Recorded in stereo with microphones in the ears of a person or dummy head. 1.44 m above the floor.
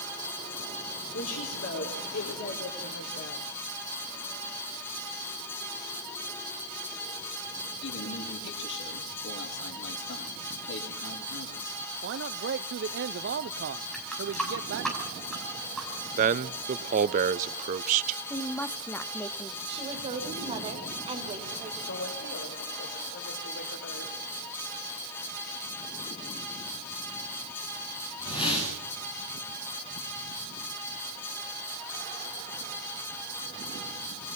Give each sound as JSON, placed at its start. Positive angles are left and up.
{"t": 1.1, "sound": "a woman speaking", "side_deg": 85, "distance_m": 5.0}
{"t": 7.8, "sound": "a man speaking", "side_deg": 65, "distance_m": 4.5}
{"t": 12.0, "sound": "a man speaking", "side_deg": -60, "distance_m": 0.7}
{"t": 13.9, "sound": "a running tap", "side_deg": 0, "distance_m": 6.0}
{"t": 16.2, "sound": "a man speaking", "side_deg": -45, "distance_m": 0.9}
{"t": 18.3, "sound": "a woman speaking", "side_deg": 10, "distance_m": 1.6}
{"t": 19.7, "sound": "a woman speaking", "side_deg": -25, "distance_m": 5.5}
{"t": 21.9, "sound": "a woman speaking", "side_deg": 60, "distance_m": 6.0}
{"t": 28.2, "sound": "a whoosh", "side_deg": 25, "distance_m": 9.0}